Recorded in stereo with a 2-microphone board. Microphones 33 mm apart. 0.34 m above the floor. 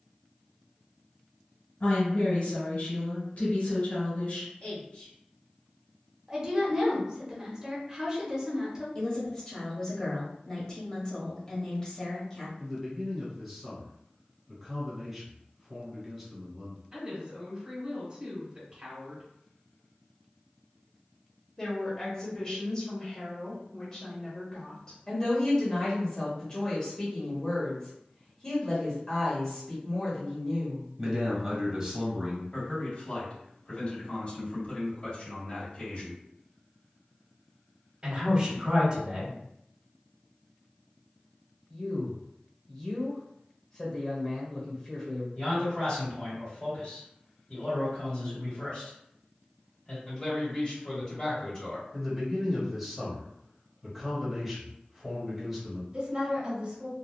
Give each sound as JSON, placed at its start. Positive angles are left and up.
{"t": 1.8, "sound": "a woman speaking", "side_deg": 50, "distance_m": 2.0}
{"t": 4.6, "sound": "a woman speaking", "side_deg": 50, "distance_m": 1.8}
{"t": 6.3, "sound": "a woman speaking", "side_deg": -25, "distance_m": 1.0}
{"t": 8.9, "sound": "a woman speaking", "side_deg": 25, "distance_m": 1.2}
{"t": 12.6, "sound": "a man speaking", "side_deg": -10, "distance_m": 1.2}
{"t": 16.9, "sound": "a woman speaking", "side_deg": -30, "distance_m": 1.7}
{"t": 21.6, "sound": "a woman speaking", "side_deg": 20, "distance_m": 1.0}
{"t": 25.1, "sound": "a woman speaking", "side_deg": 25, "distance_m": 1.2}
{"t": 31.0, "sound": "a man speaking", "side_deg": -15, "distance_m": 1.1}
{"t": 32.5, "sound": "a man speaking", "side_deg": 35, "distance_m": 1.8}
{"t": 38.0, "sound": "a man speaking", "side_deg": -25, "distance_m": 1.5}
{"t": 41.7, "sound": "a man speaking", "side_deg": 15, "distance_m": 1.2}
{"t": 45.4, "sound": "a man speaking", "side_deg": 30, "distance_m": 1.8}
{"t": 50.1, "sound": "a man speaking", "side_deg": 30, "distance_m": 1.9}
{"t": 51.9, "sound": "a man speaking", "side_deg": -10, "distance_m": 1.3}
{"t": 55.9, "sound": "a woman speaking", "side_deg": -35, "distance_m": 1.8}